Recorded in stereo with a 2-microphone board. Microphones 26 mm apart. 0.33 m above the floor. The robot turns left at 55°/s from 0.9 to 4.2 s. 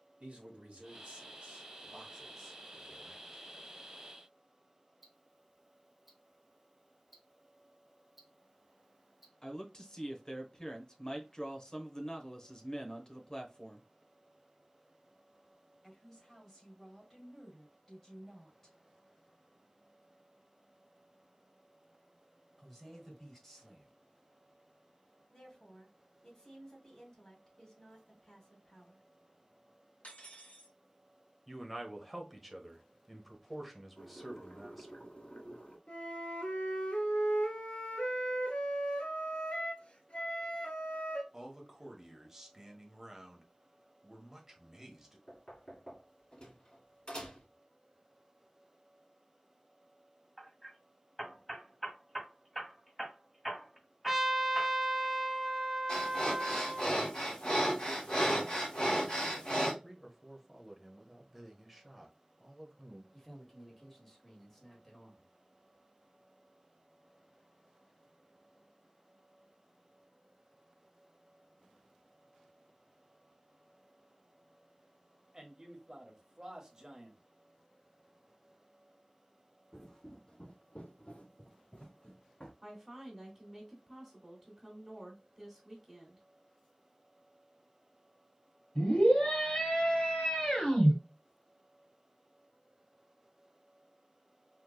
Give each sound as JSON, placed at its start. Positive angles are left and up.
{"t": 0.2, "sound": "a man speaking", "azimuth_deg": -90, "distance_m": 2.0}
{"t": 5.0, "sound": "ticking", "side_deg": -10, "distance_m": 1.1}
{"t": 9.4, "sound": "a man speaking", "side_deg": 30, "distance_m": 1.0}
{"t": 15.8, "sound": "a woman speaking", "side_deg": 15, "distance_m": 2.0}
{"t": 22.6, "sound": "a man speaking", "side_deg": 15, "distance_m": 2.0}
{"t": 25.3, "sound": "a woman speaking", "side_deg": 35, "distance_m": 2.0}
{"t": 30.0, "sound": "cutlery clinking", "side_deg": 75, "distance_m": 2.5}
{"t": 31.5, "sound": "a man speaking", "side_deg": 0, "distance_m": 1.1}
{"t": 34.0, "sound": "boiling", "side_deg": 60, "distance_m": 1.1}
{"t": 35.9, "sound": "a flute", "side_deg": 65, "distance_m": 1.3}
{"t": 41.3, "sound": "a man speaking", "side_deg": -15, "distance_m": 1.2}
{"t": 45.3, "sound": "knocking", "side_deg": 50, "distance_m": 2.0}
{"t": 50.4, "sound": "hammering", "side_deg": 5, "distance_m": 1.6}
{"t": 54.0, "sound": "a trumpet", "side_deg": -10, "distance_m": 0.6}
{"t": 55.9, "sound": "breathing", "side_deg": 40, "distance_m": 2.5}
{"t": 59.8, "sound": "a man speaking", "side_deg": 0, "distance_m": 1.1}
{"t": 63.1, "sound": "a man speaking", "side_deg": 10, "distance_m": 1.6}
{"t": 75.3, "sound": "a man speaking", "side_deg": -25, "distance_m": 1.3}
{"t": 79.7, "sound": "footsteps", "side_deg": 20, "distance_m": 1.1}
{"t": 82.6, "sound": "a woman speaking", "side_deg": -10, "distance_m": 1.5}
{"t": 88.8, "sound": "a scream", "side_deg": 55, "distance_m": 2.0}